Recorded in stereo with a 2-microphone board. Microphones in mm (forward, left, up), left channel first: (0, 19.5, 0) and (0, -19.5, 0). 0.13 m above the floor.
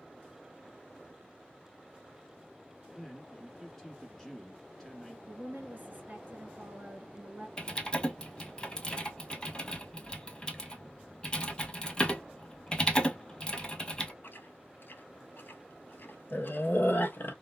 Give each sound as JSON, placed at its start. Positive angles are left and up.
{"t": 2.9, "sound": "a man speaking", "side_deg": 10, "distance_m": 1.3}
{"t": 5.3, "sound": "a woman speaking", "side_deg": -25, "distance_m": 1.6}
{"t": 7.6, "sound": "typing on a keyboard", "side_deg": 25, "distance_m": 0.8}
{"t": 14.2, "sound": "chewing", "side_deg": 60, "distance_m": 0.5}